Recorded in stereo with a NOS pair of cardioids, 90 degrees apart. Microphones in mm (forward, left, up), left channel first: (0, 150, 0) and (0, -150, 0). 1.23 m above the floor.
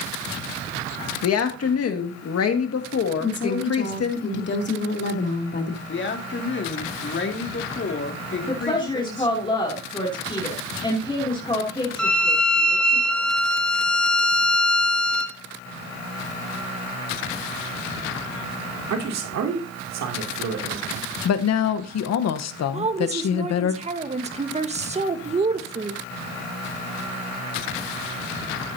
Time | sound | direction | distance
1.2 | a woman speaking | 55° left | 2 m
3.2 | a woman speaking | 35° left | 3 m
5.9 | a woman speaking | 40° left | 2.5 m
8.5 | a woman speaking | 15° left | 3 m
12.0 | a violin | 5° left | 1.3 m
18.9 | a man speaking | 60° right | 3 m
21.2 | a woman speaking | 65° left | 1.1 m
22.7 | a woman speaking | 20° right | 1.4 m